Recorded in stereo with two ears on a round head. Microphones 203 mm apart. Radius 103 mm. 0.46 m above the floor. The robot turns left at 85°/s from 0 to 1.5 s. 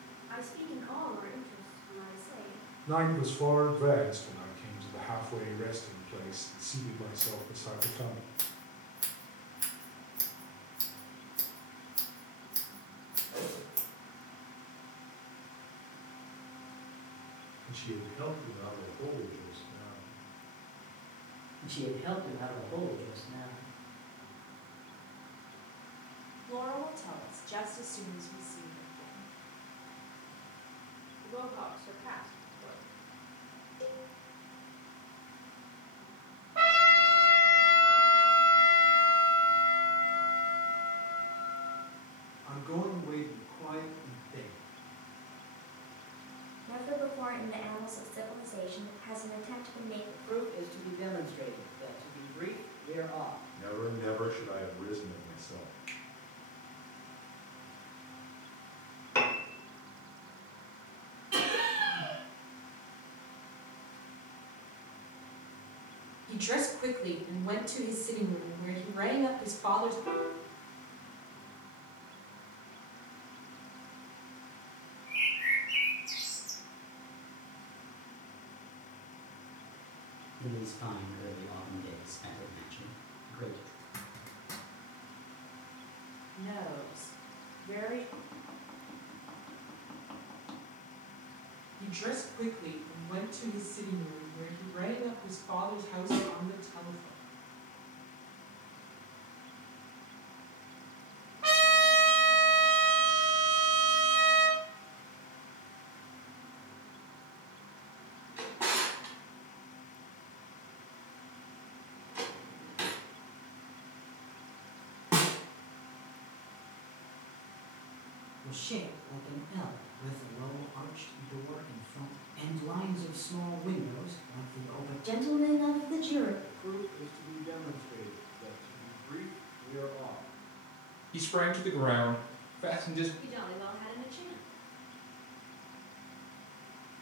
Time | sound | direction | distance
0.3 | a woman speaking | 35° right | 1.4 m
2.9 | a man speaking | 5° right (ahead or behind) | 1.2 m
7.2 | scissors | 15° right (ahead or behind) | 1.1 m
13.3 | a whoosh | 50° right (ahead or behind) | 1.8 m
17.6 | a man speaking | 50° right (ahead or behind) | 1.6 m
21.6 | a man speaking | 20° right (ahead or behind) | 1.6 m
26.5 | a woman speaking | 15° left (ahead or behind) | 0.9 m
31.2 | a woman speaking | 20° right (ahead or behind) | 1.1 m
33.8 | a cowbell | 35° left (ahead or behind) | 0.8 m
36.5 | a trumpet | 35° right (ahead or behind) | 1.8 m
42.5 | a man speaking | 5° left (ahead or behind) | 0.8 m
46.7 | a woman speaking | 50° right (ahead or behind) | 2.0 m
50.1 | a man speaking | 50° right (ahead or behind) | 1.8 m
53.6 | a man speaking | 10° right (ahead or behind) | 1.9 m
55.9 | a finger snap | centre (ahead or behind) | 0.9 m
59.1 | a piano | 10° left (ahead or behind) | 0.6 m
61.3 | laughter | 20° right (ahead or behind) | 1.0 m
66.3 | a woman speaking | 50° right (ahead or behind) | 1.8 m
70.0 | a piano | 10° right (ahead or behind) | 1.2 m
75.1 | a bird | centre (ahead or behind) | 1.6 m
80.4 | a man speaking | 35° left (ahead or behind) | 1.3 m
83.8 | a zipper | 15° left (ahead or behind) | 0.6 m
86.3 | a woman speaking | 25° left (ahead or behind) | 0.8 m
88.1 | tapping | centre (ahead or behind) | 0.9 m
91.8 | a woman speaking | 60° right (ahead or behind) | 1.8 m
96.1 | a snare drum | 25° right (ahead or behind) | 1.4 m
101.4 | a trumpet | 25° right (ahead or behind) | 0.8 m
108.4 | a drawer | 10° right (ahead or behind) | 1.1 m
115.1 | a snare drum | 10° right (ahead or behind) | 0.7 m
118.4 | a man speaking | 45° right (ahead or behind) | 1.5 m
125.0 | a woman speaking | 10° right (ahead or behind) | 1.0 m
126.4 | a man speaking | 35° right (ahead or behind) | 1.6 m
131.1 | a man speaking | 30° left (ahead or behind) | 0.9 m
133.2 | a woman speaking | 35° right (ahead or behind) | 1.1 m